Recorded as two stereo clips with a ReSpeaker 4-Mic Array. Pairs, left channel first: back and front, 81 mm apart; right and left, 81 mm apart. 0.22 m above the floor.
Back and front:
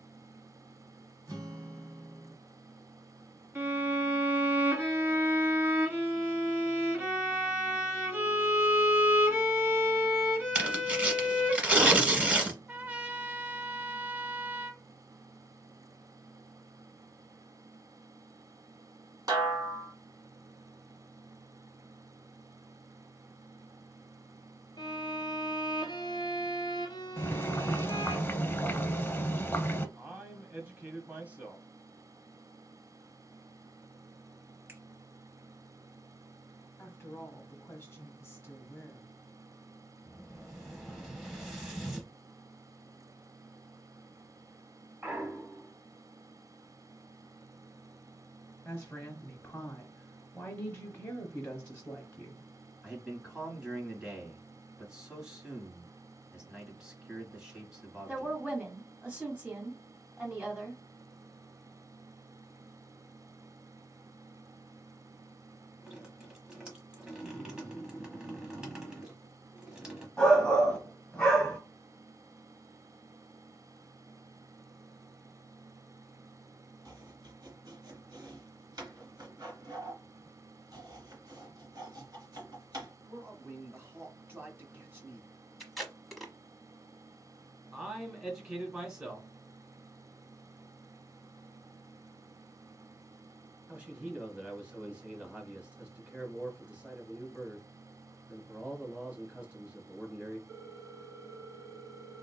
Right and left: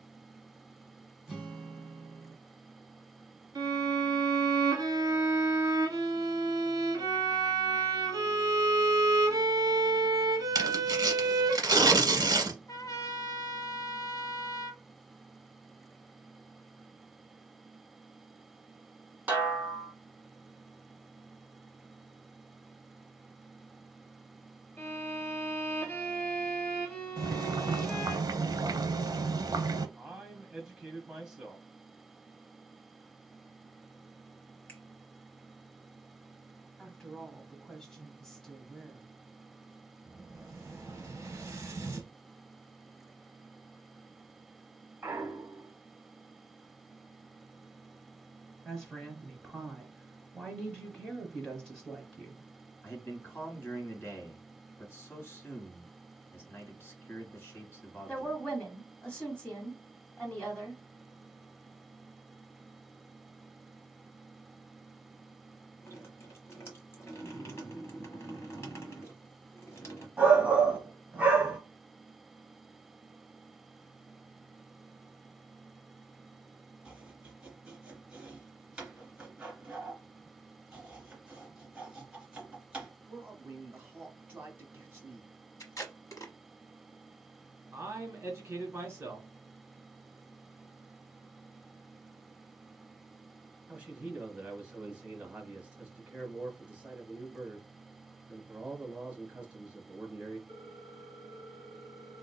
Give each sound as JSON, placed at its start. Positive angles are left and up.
{"t": 1.3, "sound": "a guitar", "azimuth_deg": 10, "distance_m": 2.0}
{"t": 3.5, "sound": "a violin", "azimuth_deg": 60, "distance_m": 1.1}
{"t": 10.6, "sound": "tearing paper", "azimuth_deg": 70, "distance_m": 0.9}
{"t": 12.7, "sound": "a trumpet", "azimuth_deg": -65, "distance_m": 0.5}
{"t": 19.3, "sound": "a snare drum", "azimuth_deg": 25, "distance_m": 1.1}
{"t": 24.8, "sound": "a violin", "azimuth_deg": -160, "distance_m": 0.8}
{"t": 27.2, "sound": "boiling", "azimuth_deg": 115, "distance_m": 0.5}
{"t": 30.0, "sound": "a man speaking", "azimuth_deg": 20, "distance_m": 1.0}
{"t": 34.7, "sound": "a finger snap", "azimuth_deg": -40, "distance_m": 1.0}
{"t": 36.8, "sound": "a woman speaking", "azimuth_deg": -165, "distance_m": 1.1}
{"t": 40.1, "sound": "an explosion", "azimuth_deg": 80, "distance_m": 0.9}
{"t": 45.0, "sound": "a clunk", "azimuth_deg": 50, "distance_m": 0.8}
{"t": 48.6, "sound": "a woman speaking", "azimuth_deg": -160, "distance_m": 1.0}
{"t": 52.8, "sound": "a man speaking", "azimuth_deg": -70, "distance_m": 1.4}
{"t": 58.1, "sound": "a woman speaking", "azimuth_deg": -45, "distance_m": 1.5}
{"t": 65.8, "sound": "dripping", "azimuth_deg": -75, "distance_m": 1.1}
{"t": 70.2, "sound": "a shout", "azimuth_deg": 120, "distance_m": 1.4}
{"t": 76.8, "sound": "chopping", "azimuth_deg": 10, "distance_m": 1.8}
{"t": 83.1, "sound": "a man speaking", "azimuth_deg": 45, "distance_m": 1.4}
{"t": 85.6, "sound": "tape being pulled", "azimuth_deg": -95, "distance_m": 0.9}
{"t": 87.7, "sound": "a man speaking", "azimuth_deg": 65, "distance_m": 1.8}
{"t": 93.7, "sound": "a man speaking", "azimuth_deg": 45, "distance_m": 1.1}
{"t": 100.5, "sound": "a ringtone", "azimuth_deg": 75, "distance_m": 1.2}